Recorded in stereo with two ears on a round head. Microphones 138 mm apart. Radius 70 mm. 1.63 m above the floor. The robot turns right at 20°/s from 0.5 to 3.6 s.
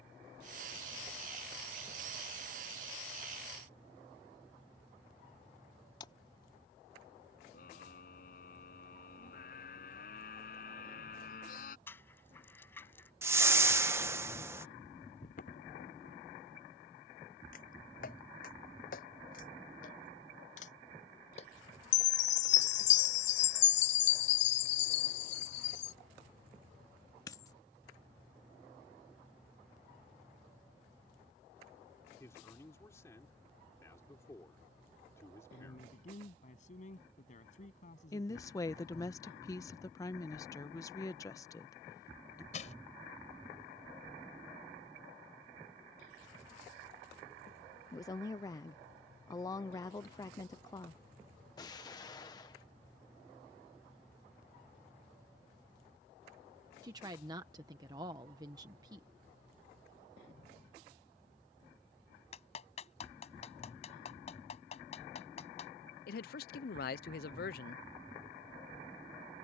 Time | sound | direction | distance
6.0 | a splash | 30° left (ahead or behind) | ?
7.5 | a scream | 55° left (ahead or behind) | ?
11.9 | a rattle | 15° left (ahead or behind) | ?
13.2 | a whoosh | 15° right (ahead or behind) | ?
15.2 | footsteps | 55° left (ahead or behind) | ?
21.9 | a chime | 85° left | ?
27.3 | a dropped coin | 25° left (ahead or behind) | ?
32.2 | a man speaking | 20° left (ahead or behind) | ?
35.5 | a man speaking | 50° left (ahead or behind) | ?
38.1 | a woman speaking | 20° left (ahead or behind) | ?
42.5 | crushing | 50° left (ahead or behind) | ?
47.9 | a woman speaking | 25° left (ahead or behind) | ?
51.6 | an explosion | 25° left (ahead or behind) | ?
56.8 | a woman speaking | 25° right (ahead or behind) | ?
62.3 | a clap | 45° left (ahead or behind) | ?
66.1 | a man speaking | 70° left (ahead or behind) | ?